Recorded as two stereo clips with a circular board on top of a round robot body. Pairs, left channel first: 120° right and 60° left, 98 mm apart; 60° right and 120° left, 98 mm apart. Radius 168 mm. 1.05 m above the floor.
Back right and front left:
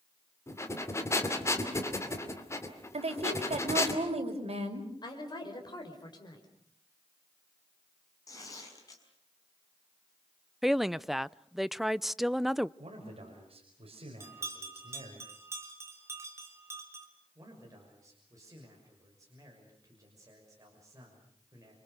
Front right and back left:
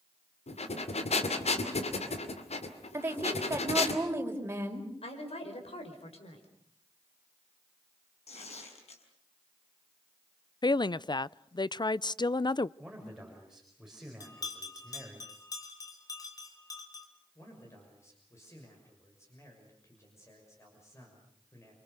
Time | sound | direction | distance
0.5 | breathing | 55° right | 2.5 m
2.9 | a woman speaking | 55° left | 5 m
5.0 | a woman speaking | 75° right | 5.5 m
8.3 | tearing paper | 65° right | 6 m
10.6 | a woman speaking | 25° right | 0.6 m
12.8 | a man speaking | 35° left | 5 m
14.2 | a bell | 5° right | 1.8 m
17.4 | a man speaking | 5° left | 6.5 m